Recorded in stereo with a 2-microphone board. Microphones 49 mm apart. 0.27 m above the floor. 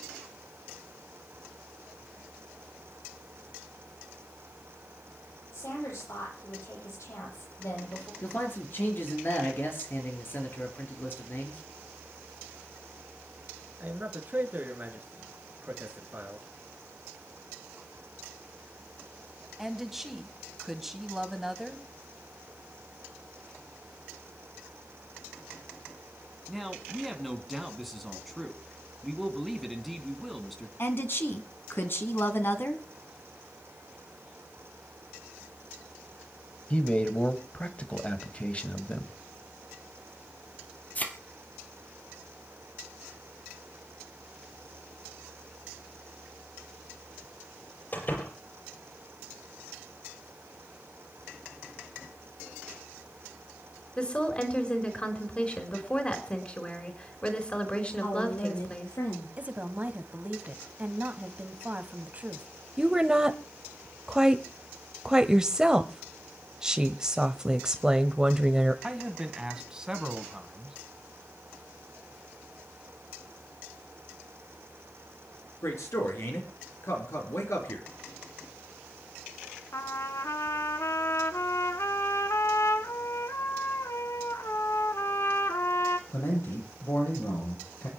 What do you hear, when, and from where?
5.5 s a woman speaking: 80° left, 9 m
8.2 s a man speaking: 50° left (ahead or behind), 4.5 m
13.8 s a man speaking: 35° right (ahead or behind), 3.5 m
19.6 s a woman speaking: 5° right (ahead or behind), 2 m
26.5 s a man speaking: centre (ahead or behind), 2.5 m
30.8 s a woman speaking: 50° left (ahead or behind), 2 m
36.7 s a man speaking: 30° left (ahead or behind), 1.6 m
41.0 s a thud: 35° left (ahead or behind), 1.8 m
47.9 s a door slam: 40° left (ahead or behind), 5.5 m
54.0 s a woman speaking: 25° left (ahead or behind), 3.5 m
58.0 s a woman speaking: 75° left (ahead or behind), 5 m
59.4 s a woman speaking: 35° right (ahead or behind), 1.3 m
62.8 s a woman speaking: 15° right (ahead or behind), 0.9 m
68.8 s a man speaking: 15° right (ahead or behind), 1.8 m
75.6 s a man speaking: 75° left (ahead or behind), 5 m
79.7 s a trumpet: 75° left (ahead or behind), 1.1 m
86.1 s a man speaking: 70° left (ahead or behind), 8 m